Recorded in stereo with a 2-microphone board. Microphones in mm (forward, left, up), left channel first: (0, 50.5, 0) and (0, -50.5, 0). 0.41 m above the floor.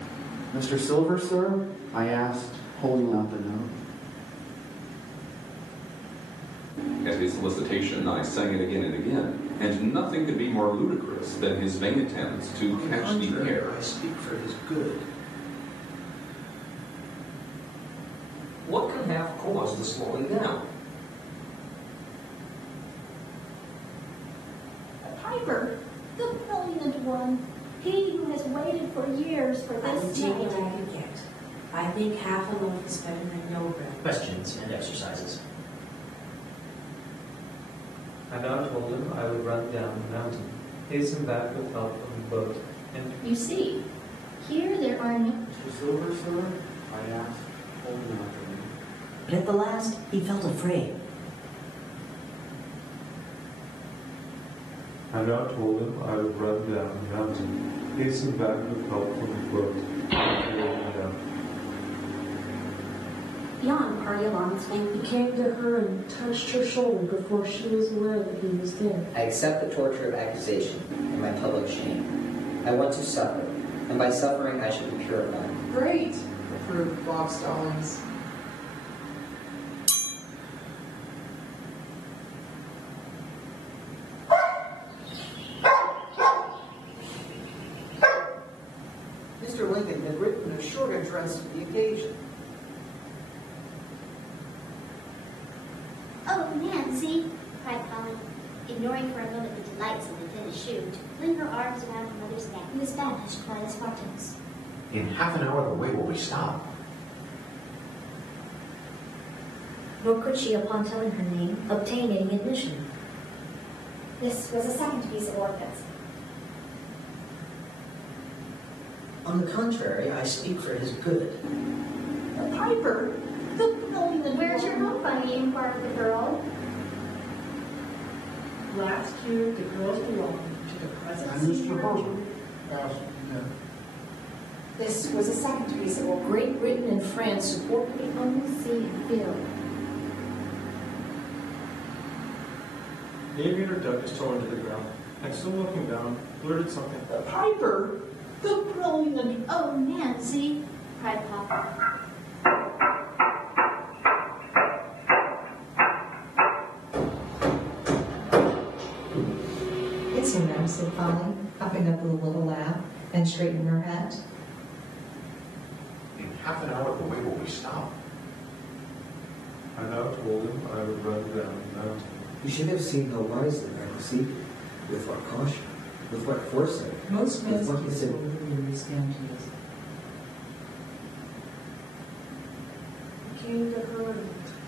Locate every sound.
0.5 s a man speaking: 40° left (ahead or behind), 1.0 m; by 3.7 s 20° right (ahead or behind), 1.7 m
7.0 s a man speaking: 20° left (ahead or behind), 1.0 m
12.7 s a man speaking: 25° right (ahead or behind), 1.9 m
18.6 s a man speaking: 25° left (ahead or behind), 1.7 m
25.0 s a woman speaking: 5° left (ahead or behind), 0.8 m
29.8 s a woman speaking: 25° left (ahead or behind), 1.1 m
34.0 s a man speaking: 20° left (ahead or behind), 1.4 m
38.3 s a man speaking: 5° right (ahead or behind), 1.7 m
43.2 s a woman speaking: 5° right (ahead or behind), 1.2 m
45.4 s a man speaking: 15° left (ahead or behind), 1.9 m
49.3 s a man speaking: centre (ahead or behind), 0.8 m
55.1 s a man speaking: 15° right (ahead or behind), 1.0 m
60.1 s a gunshot: 25° right (ahead or behind), 1.6 m
63.6 s a woman speaking: 10° right (ahead or behind), 1.0 m
64.9 s a woman speaking: 35° right (ahead or behind), 0.9 m
69.1 s a man speaking: 25° left (ahead or behind), 1.3 m
75.7 s a woman speaking: 25° left (ahead or behind), 1.1 m
79.9 s a chime: 60° left (ahead or behind), 1.3 m
84.3 s a dog barking: 65° left (ahead or behind), 1.0 m
89.4 s a man speaking: 20° left (ahead or behind), 1.0 m
96.3 s a woman speaking: centre (ahead or behind), 1.0 m
102.7 s a woman speaking: 25° left (ahead or behind), 0.8 m
104.9 s a man speaking: 55° left (ahead or behind), 1.9 m
110.0 s a woman speaking: 20° right (ahead or behind), 0.8 m
114.2 s a woman speaking: 50° left (ahead or behind), 1.3 m
119.2 s a man speaking: 65° left (ahead or behind), 1.9 m
122.4 s a woman speaking: 25° left (ahead or behind), 0.9 m
124.3 s a woman speaking: 20° left (ahead or behind), 1.1 m
128.7 s a woman speaking: 20° left (ahead or behind), 1.0 m
131.2 s a man speaking: 35° left (ahead or behind), 1.7 m
134.8 s a woman speaking: 40° left (ahead or behind), 1.2 m
136.2 s a woman speaking: 25° right (ahead or behind), 0.9 m
137.9 s a woman speaking: centre (ahead or behind), 1.2 m
143.3 s a man speaking: 10° left (ahead or behind), 1.4 m
147.1 s a woman speaking: 20° left (ahead or behind), 1.2 m
149.5 s a woman speaking: 5° left (ahead or behind), 0.8 m
151.5 s hammering: 30° left (ahead or behind), 1.9 m
156.9 s hammering: 10° right (ahead or behind), 1.0 m
160.1 s a woman speaking: 5° right (ahead or behind), 1.7 m
166.2 s a man speaking: 5° left (ahead or behind), 1.8 m
169.8 s a man speaking: 25° right (ahead or behind), 0.9 m
172.4 s a man speaking: 30° left (ahead or behind), 1.3 m
177.1 s a woman speaking: 25° right (ahead or behind), 1.2 m
183.2 s a woman speaking: 35° left (ahead or behind), 1.0 m